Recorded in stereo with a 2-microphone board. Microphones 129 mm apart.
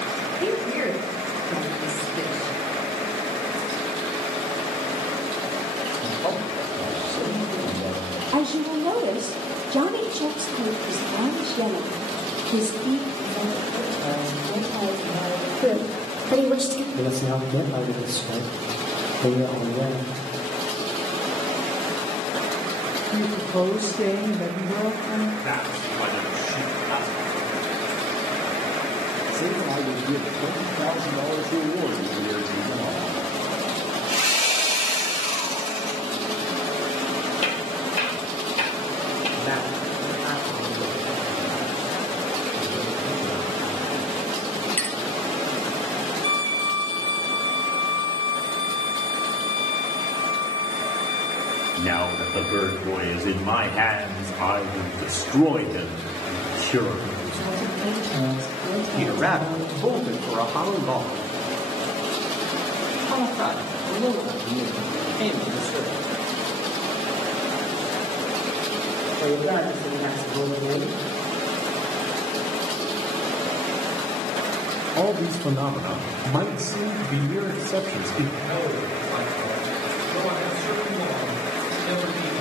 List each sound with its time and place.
0.4 s a woman speaking: 10° left (ahead or behind), 1.2 m
6.0 s a man speaking: 50° left (ahead or behind), 1.6 m
8.3 s a woman speaking: 40° right (ahead or behind), 0.7 m
13.2 s a woman speaking: 25° left (ahead or behind), 2.5 m
15.6 s a woman speaking: 5° left (ahead or behind), 0.9 m
17.0 s a man speaking: 30° left (ahead or behind), 0.9 m
23.1 s a woman speaking: 15° left (ahead or behind), 0.6 m
25.4 s a man speaking: 30° left (ahead or behind), 1.5 m
29.3 s a man speaking: 30° right (ahead or behind), 0.6 m
34.1 s sawing: 60° left (ahead or behind), 2.5 m
37.4 s footsteps: 65° left (ahead or behind), 1.5 m; by 39.3 s 55° left (ahead or behind), 3.5 m
39.4 s a woman speaking: 40° left (ahead or behind), 3 m
44.8 s a clink: 15° left (ahead or behind), 0.5 m
46.2 s a violin: 40° right (ahead or behind), 0.5 m
51.8 s a man speaking: 20° left (ahead or behind), 0.8 m
57.2 s a woman speaking: 20° right (ahead or behind), 1.3 m
59.0 s a man speaking: 5° right (ahead or behind), 0.7 m
63.1 s a man speaking: centre (ahead or behind), 1.4 m
69.2 s a woman speaking: 45° left (ahead or behind), 2 m
75.0 s a man speaking: 20° right (ahead or behind), 0.7 m
78.4 s a man speaking: 75° left (ahead or behind), 3 m